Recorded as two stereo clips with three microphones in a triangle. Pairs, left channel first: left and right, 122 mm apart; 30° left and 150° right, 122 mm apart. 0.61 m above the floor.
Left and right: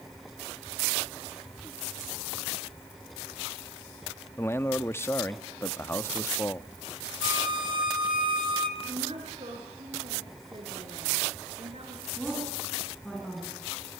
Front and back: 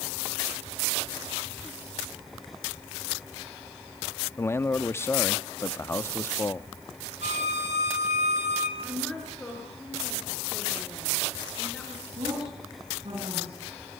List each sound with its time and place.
4.4 s a man speaking: 60° left, 0.6 m
7.2 s a violin: 135° right, 3 m
8.8 s a woman speaking: 55° right, 8 m
12.2 s a woman speaking: straight behind, 7 m